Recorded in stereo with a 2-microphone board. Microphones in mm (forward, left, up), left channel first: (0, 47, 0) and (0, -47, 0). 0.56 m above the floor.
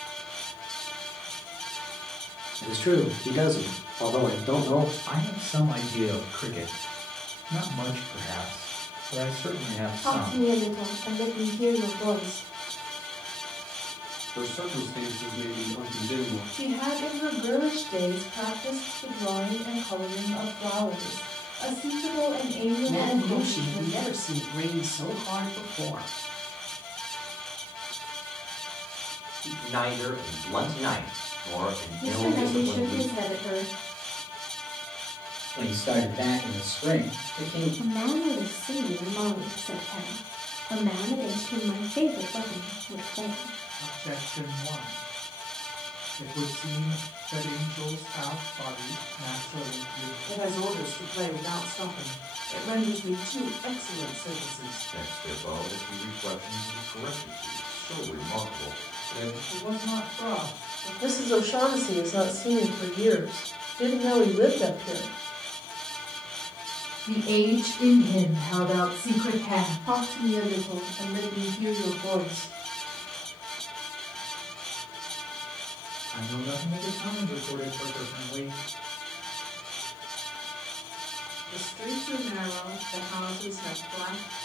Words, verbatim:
It's true, he doesn't. Although I don't know. I have some idea of cricket. Not much, perhaps, but I certainly have some. Talk to me a little, and let me hear your voice. Her circumstances may be uncongenial. She had in her girlish days practiced the drawing and coloring of flowers. A suitable and amiable Man knew she had never seen it rain so hard before. Neither a blunt knife nor an ill-disciplined shook his head at her. When he started back in the spring, there came a man with a sinew among, said Hera. A man against whom my favorite weapon would fail. Objection one. It would seem that angels have bodies naturally beautiful. It has orders to play without stopping. It renders me two excellent services. Next, there follow a few reflections of the correctitude. So remarkable. And it was not frost. Missus O'Shaughnessy has not seen him for years. Didn't know he lived up here. The age in him held out secret hand. Talk to me a little, and let me hear your voice. I know nothing of the time, reported Parker Friendly. The streets are narrow, the houses have black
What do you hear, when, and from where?
2.6 s a man speaking: 45° left (ahead or behind), 1.0 m
5.1 s a man speaking: 10° right (ahead or behind), 0.8 m
10.0 s a woman speaking: 35° left (ahead or behind), 1.9 m
14.3 s a man speaking: 45° left (ahead or behind), 1.2 m
16.5 s a woman speaking: 15° left (ahead or behind), 1.8 m
22.9 s a woman speaking: 30° left (ahead or behind), 1.2 m
29.4 s a man speaking: 25° left (ahead or behind), 2 m
32.0 s a woman speaking: 45° left (ahead or behind), 1.8 m
35.5 s a man speaking: 55° left (ahead or behind), 1.9 m
37.8 s a woman speaking: 10° left (ahead or behind), 0.7 m
43.8 s a man speaking: 40° left (ahead or behind), 1.3 m
50.3 s a woman speaking: 60° left (ahead or behind), 1.7 m
54.9 s a man speaking: 55° left (ahead or behind), 1.4 m
59.5 s a woman speaking: 40° left (ahead or behind), 2.5 m
61.0 s a woman speaking: 35° left (ahead or behind), 2 m
67.1 s a woman speaking: 65° left (ahead or behind), 1.6 m
69.8 s a woman speaking: 20° right (ahead or behind), 0.9 m
76.1 s a man speaking: 55° left (ahead or behind), 1.7 m
81.5 s a woman speaking: 20° right (ahead or behind), 0.8 m